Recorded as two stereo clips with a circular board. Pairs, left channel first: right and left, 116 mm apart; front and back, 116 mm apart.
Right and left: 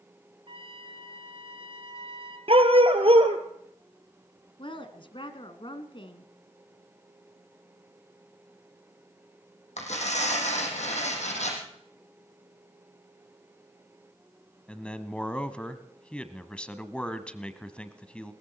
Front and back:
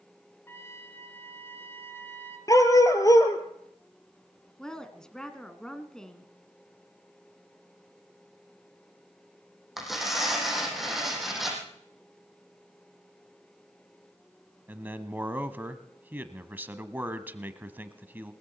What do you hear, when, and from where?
0.5 s a trumpet: 65° left, 1.9 m
2.5 s a dog barking: 60° left, 2 m
4.6 s a woman speaking: 80° right, 1.6 m
9.8 s tearing paper: 90° right, 4 m
14.7 s a man speaking: 150° right, 1.0 m